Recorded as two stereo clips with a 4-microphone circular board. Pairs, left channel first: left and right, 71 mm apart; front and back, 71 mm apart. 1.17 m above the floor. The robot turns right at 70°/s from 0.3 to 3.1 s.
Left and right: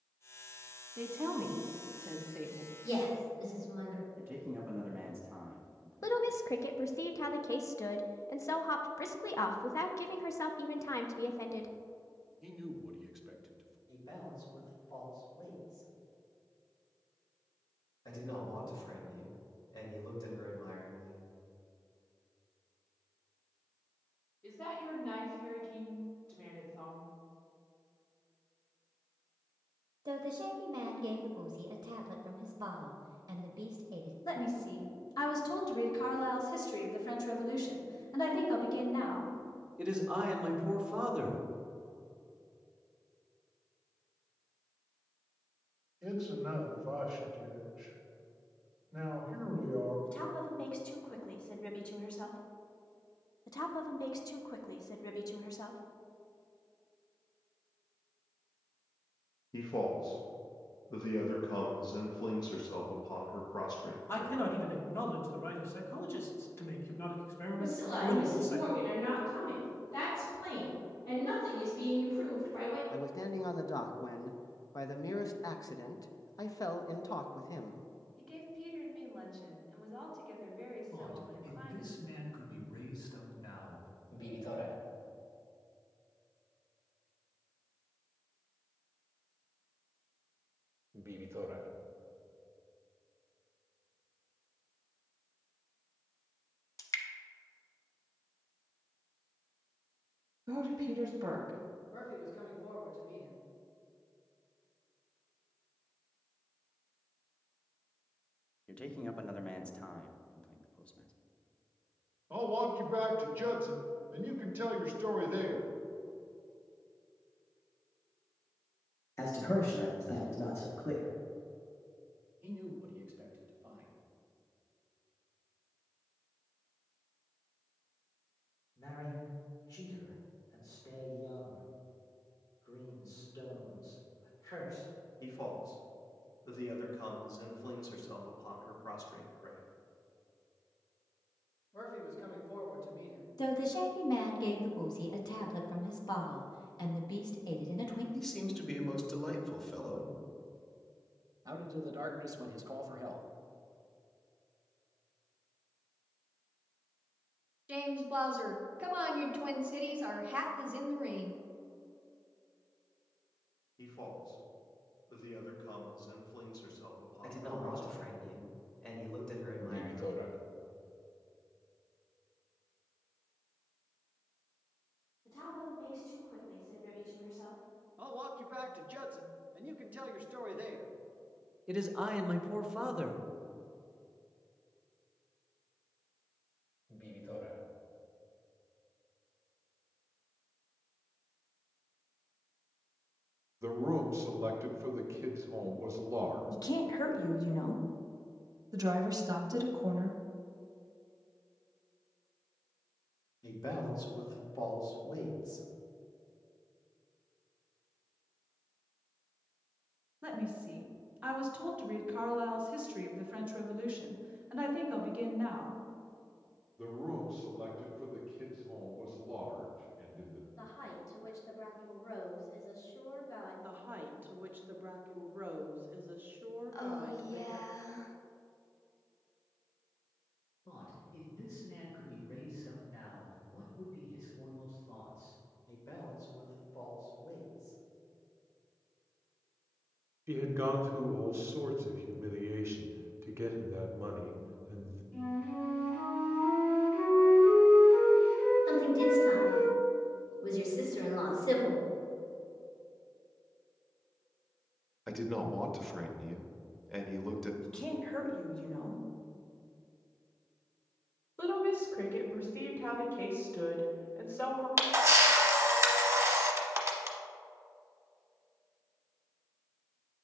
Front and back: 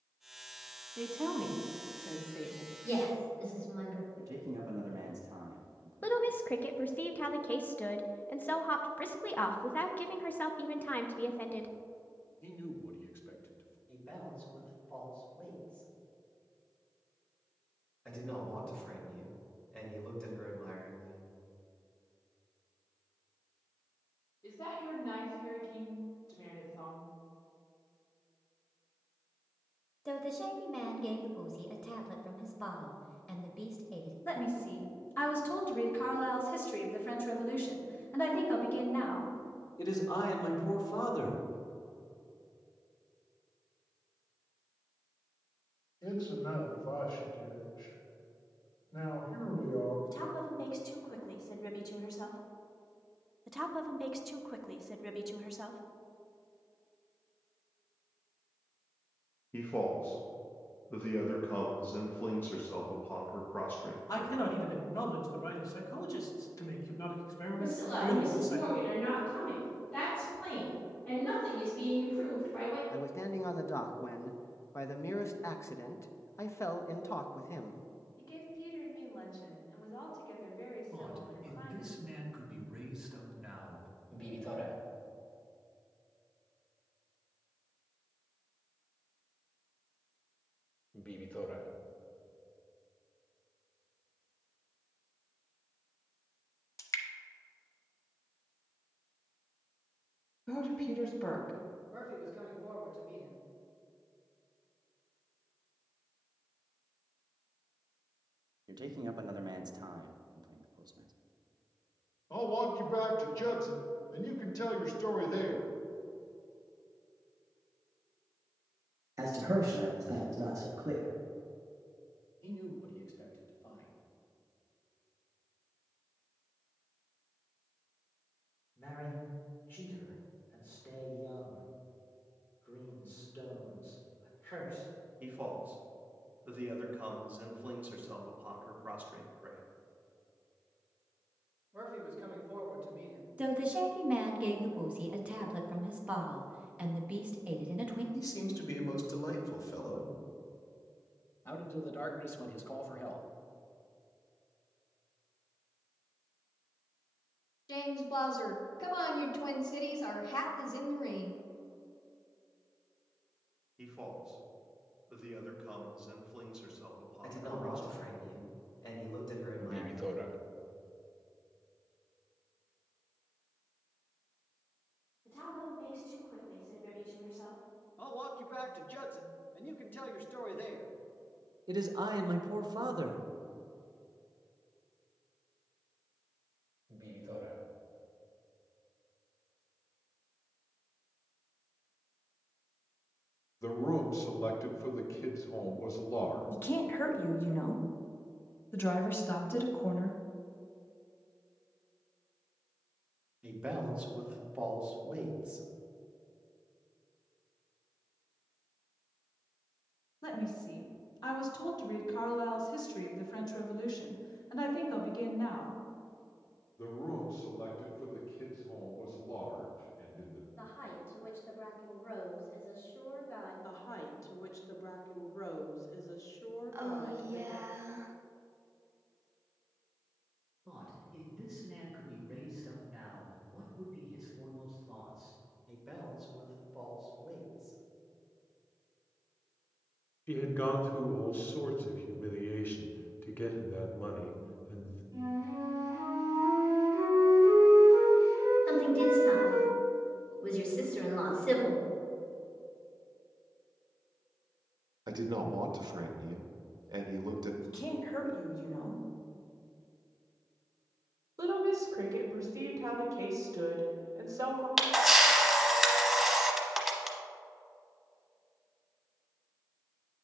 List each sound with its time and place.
1.0 s a woman speaking: 120° right, 0.6 m; by 2.7 s straight ahead, 0.6 m
2.8 s a woman speaking: 55° left, 2 m; by 4.1 s 75° left, 2 m
4.2 s a man speaking: 160° right, 0.8 m
6.0 s a woman speaking: 60° left, 0.5 m
12.4 s a man speaking: 5° right, 0.7 m
13.9 s a man speaking: 75° left, 1.7 m
18.1 s a man speaking: 80° left, 2 m
24.4 s a woman speaking: 25° left, 2 m
30.1 s a woman speaking: 65° right, 0.6 m
34.2 s a woman speaking: 60° left, 1.3 m
39.8 s a man speaking: 15° right, 1.1 m
46.0 s a man speaking: 10° right, 2 m
50.0 s a woman speaking: 15° left, 1.4 m
53.5 s a woman speaking: 95° left, 0.7 m
59.5 s a man speaking: 65° left, 0.6 m
64.1 s a man speaking: 35° left, 1.3 m
67.6 s a woman speaking: 70° left, 1.9 m
72.9 s a man speaking: 50° left, 0.5 m
78.2 s a woman speaking: straight ahead, 2 m
80.9 s a man speaking: 100° left, 1.1 m
84.1 s a man speaking: 80° left, 1.9 m
90.9 s a man speaking: 60° right, 0.5 m
96.8 s dripping: 45° left, 0.6 m
100.5 s a woman speaking: 65° right, 0.7 m
101.9 s a man speaking: 100° left, 1.9 m
108.7 s a man speaking: 165° left, 0.5 m
112.3 s a man speaking: 30° right, 1.1 m
119.2 s a man speaking: 140° left, 0.8 m
122.4 s a man speaking: 25° right, 1.7 m
128.8 s a man speaking: 60° left, 1.5 m
135.2 s a man speaking: 115° left, 1.1 m
141.7 s a man speaking: 110° left, 2.0 m
143.4 s a woman speaking: 110° left, 1.0 m
148.1 s a man speaking: 5° left, 1.0 m
151.4 s a man speaking: 50° right, 0.8 m
157.7 s a woman speaking: 20° right, 1.0 m
163.8 s a man speaking: 100° left, 1.2 m
167.2 s a man speaking: 10° left, 1.9 m
169.6 s a man speaking: 95° left, 0.7 m
175.2 s a woman speaking: 55° left, 2 m
178.0 s a man speaking: 35° right, 0.6 m
181.7 s a man speaking: 170° right, 0.6 m
186.9 s a man speaking: 155° left, 2 m
193.6 s a man speaking: 40° right, 0.9 m
196.5 s a woman speaking: 60° left, 0.7 m
198.7 s a woman speaking: 55° right, 0.8 m
203.4 s a man speaking: 105° left, 1.1 m
210.2 s a woman speaking: 20° right, 1.1 m
216.8 s a man speaking: 5° left, 1.2 m
220.6 s a woman speaking: 55° left, 1.7 m
223.6 s a woman speaking: 30° right, 0.8 m
226.7 s a woman speaking: 125° left, 0.8 m
230.7 s a man speaking: 95° left, 1.2 m
235.7 s a man speaking: 95° left, 1.0 m
240.3 s a man speaking: 50° right, 0.8 m
245.1 s a flute: 145° left, 2.5 m
248.7 s a woman speaking: 75° left, 1.8 m
255.1 s a man speaking: 175° left, 0.7 m
257.6 s a woman speaking: 10° left, 1.5 m
261.4 s a woman speaking: 145° left, 1.9 m
264.8 s a camera shutter: 95° right, 0.9 m